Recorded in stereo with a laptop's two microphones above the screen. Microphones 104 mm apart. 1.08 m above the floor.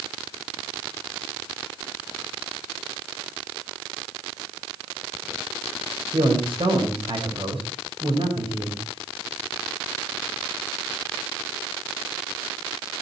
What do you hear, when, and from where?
6.1 s a man speaking: 60° right (ahead or behind), 5 m